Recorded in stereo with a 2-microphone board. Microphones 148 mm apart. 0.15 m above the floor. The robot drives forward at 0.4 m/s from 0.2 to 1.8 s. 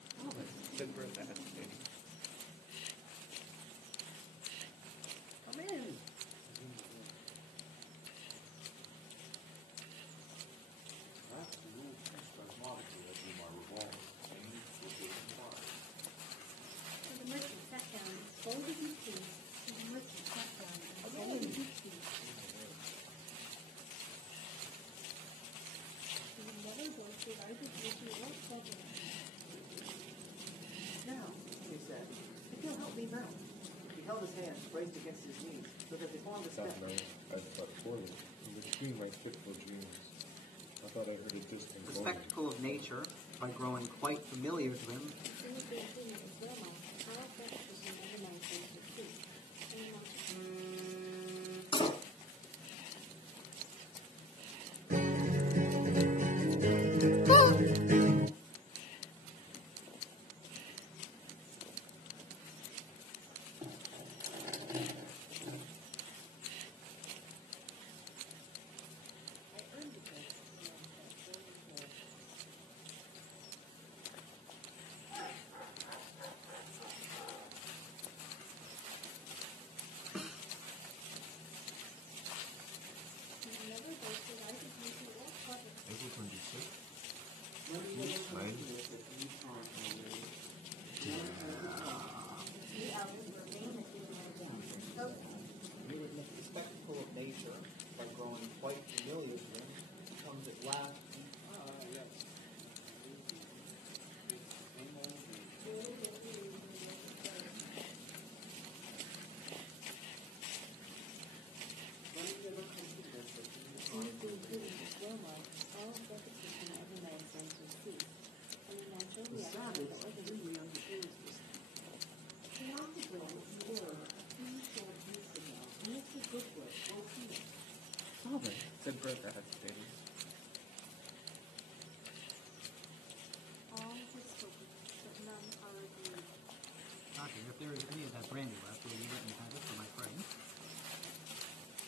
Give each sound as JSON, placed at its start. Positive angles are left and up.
{"t": 0.2, "sound": "a woman speaking", "side_deg": 5, "distance_m": 2.0}
{"t": 5.4, "sound": "a man speaking", "side_deg": 55, "distance_m": 2.5}
{"t": 11.2, "sound": "a man speaking", "side_deg": 70, "distance_m": 4.0}
{"t": 17.1, "sound": "a woman speaking", "side_deg": -15, "distance_m": 4.0}
{"t": 19.6, "sound": "a woman speaking", "side_deg": 70, "distance_m": 5.0}
{"t": 21.0, "sound": "a man speaking", "side_deg": -35, "distance_m": 4.0}
{"t": 26.4, "sound": "a woman speaking", "side_deg": 55, "distance_m": 5.0}
{"t": 31.1, "sound": "a man speaking", "side_deg": 15, "distance_m": 7.5}
{"t": 36.6, "sound": "a man speaking", "side_deg": 50, "distance_m": 2.0}
{"t": 41.9, "sound": "a man speaking", "side_deg": 10, "distance_m": 1.3}
{"t": 45.3, "sound": "a woman speaking", "side_deg": 75, "distance_m": 3.5}
{"t": 50.3, "sound": "a phone buzzing", "side_deg": 15, "distance_m": 9.0}
{"t": 51.7, "sound": "a door slam", "side_deg": 40, "distance_m": 1.0}
{"t": 54.9, "sound": "a guitar", "side_deg": -65, "distance_m": 0.6}
{"t": 57.3, "sound": "a squeak", "side_deg": 55, "distance_m": 0.5}
{"t": 63.6, "sound": "dripping", "side_deg": -15, "distance_m": 5.0}
{"t": 69.5, "sound": "a woman speaking", "side_deg": -5, "distance_m": 3.0}
{"t": 75.1, "sound": "laughter", "side_deg": 15, "distance_m": 9.5}
{"t": 80.2, "sound": "a snare drum", "side_deg": -5, "distance_m": 1.3}
{"t": 83.4, "sound": "a woman speaking", "side_deg": 40, "distance_m": 6.5}
{"t": 85.8, "sound": "a man speaking", "side_deg": -20, "distance_m": 1.0}
{"t": 87.7, "sound": "a woman speaking", "side_deg": 15, "distance_m": 7.0}
{"t": 91.0, "sound": "whispering", "side_deg": -20, "distance_m": 1.2}
{"t": 92.5, "sound": "a woman speaking", "side_deg": 60, "distance_m": 9.0}
{"t": 94.2, "sound": "a man speaking", "side_deg": 50, "distance_m": 3.0}
{"t": 96.4, "sound": "a man speaking", "side_deg": -30, "distance_m": 3.5}
{"t": 101.4, "sound": "a man speaking", "side_deg": 60, "distance_m": 3.0}
{"t": 105.6, "sound": "a woman speaking", "side_deg": 50, "distance_m": 6.0}
{"t": 112.1, "sound": "a woman speaking", "side_deg": 40, "distance_m": 9.0}
{"t": 113.7, "sound": "a woman speaking", "side_deg": -15, "distance_m": 4.0}
{"t": 119.3, "sound": "a man speaking", "side_deg": 25, "distance_m": 1.6}
{"t": 122.6, "sound": "a woman speaking", "side_deg": 20, "distance_m": 7.0}
{"t": 128.2, "sound": "a woman speaking", "side_deg": 25, "distance_m": 2.0}
{"t": 133.7, "sound": "a woman speaking", "side_deg": 25, "distance_m": 1.5}
{"t": 137.2, "sound": "a man speaking", "side_deg": -10, "distance_m": 1.1}